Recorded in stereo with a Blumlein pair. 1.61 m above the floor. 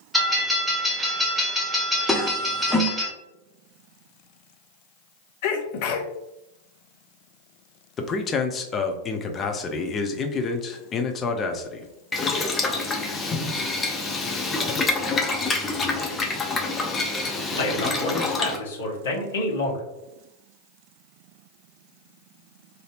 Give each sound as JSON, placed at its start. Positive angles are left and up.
{"t": 0.1, "sound": "a bell", "azimuth_deg": -5, "distance_m": 1.3}
{"t": 2.1, "sound": "a toilet flushing", "azimuth_deg": 10, "distance_m": 0.6}
{"t": 5.4, "sound": "a sneeze", "azimuth_deg": 50, "distance_m": 0.6}
{"t": 8.0, "sound": "a man speaking", "azimuth_deg": 25, "distance_m": 0.6}
{"t": 12.1, "sound": "boiling", "azimuth_deg": 15, "distance_m": 0.6}
{"t": 17.6, "sound": "a man speaking", "azimuth_deg": 65, "distance_m": 1.0}